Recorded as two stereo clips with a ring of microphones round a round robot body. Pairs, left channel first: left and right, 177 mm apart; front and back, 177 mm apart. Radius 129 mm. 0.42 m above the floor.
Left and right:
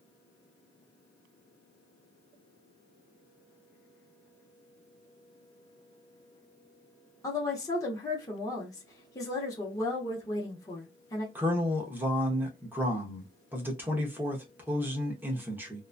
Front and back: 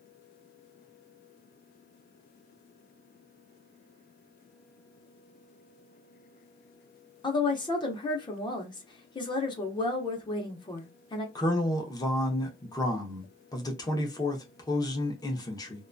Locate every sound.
7.2 s a woman speaking: 40° left, 0.8 m
11.3 s a man speaking: 25° right, 0.7 m